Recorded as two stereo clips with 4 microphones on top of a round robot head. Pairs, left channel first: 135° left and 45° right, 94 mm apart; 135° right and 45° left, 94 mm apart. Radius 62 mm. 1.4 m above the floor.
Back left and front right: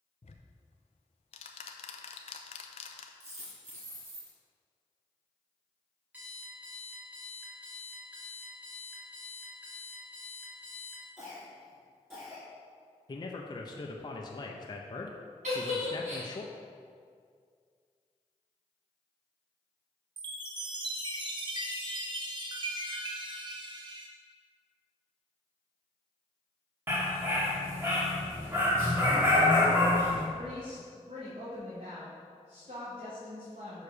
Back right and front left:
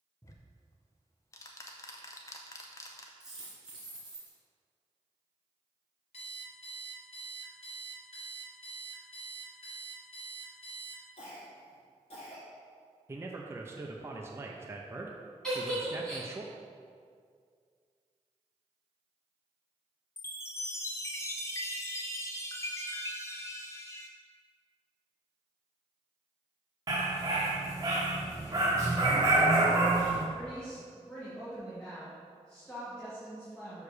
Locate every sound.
0.2 s ticking: 165° left, 0.5 m
3.2 s a dropped coin: 40° right, 2.5 m
6.1 s an alarm clock: 120° right, 1.8 m
11.2 s a cough: 110° right, 2.5 m
13.1 s a man speaking: 100° left, 0.7 m
15.4 s a giggle: 55° right, 3 m
20.2 s a chime: 80° right, 0.9 m
26.9 s a dog barking: 10° left, 1.0 m
30.3 s a woman speaking: 60° right, 2.0 m